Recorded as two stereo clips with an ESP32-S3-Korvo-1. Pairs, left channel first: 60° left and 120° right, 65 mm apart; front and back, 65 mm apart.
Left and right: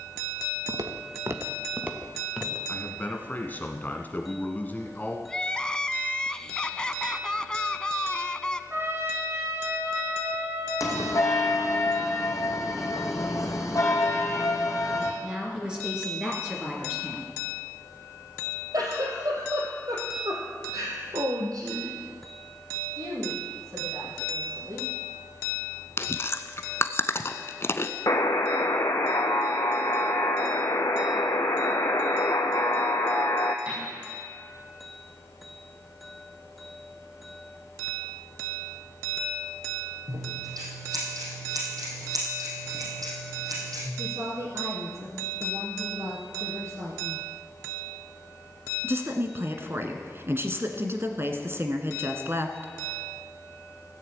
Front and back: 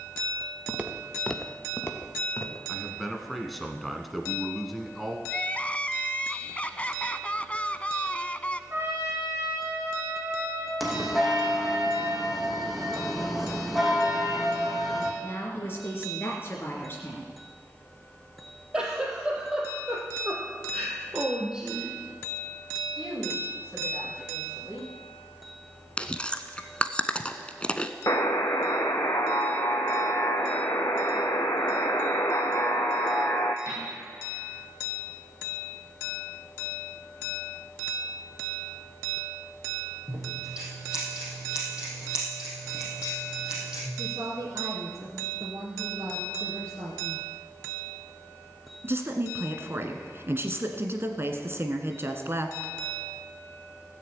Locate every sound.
0.7 s footsteps: 115° right, 1.4 m; by 2.6 s 35° right, 2.5 m
2.7 s a man speaking: 85° left, 1.3 m
5.3 s crying: 10° left, 0.5 m
8.7 s a trumpet: 155° right, 2.5 m
10.8 s a bell: 90° left, 3 m
15.2 s a woman speaking: 50° right, 2.5 m
18.7 s a giggle: 105° right, 3 m
22.9 s a woman speaking: 80° right, 8 m
26.0 s chewing: 60° left, 0.7 m
28.1 s a buzzer: 35° left, 1.2 m
33.6 s a piano: 55° right, 5.5 m
40.1 s scissors: 105° right, 5 m
44.0 s a woman speaking: 150° right, 2.5 m
48.8 s a woman speaking: 150° right, 1.5 m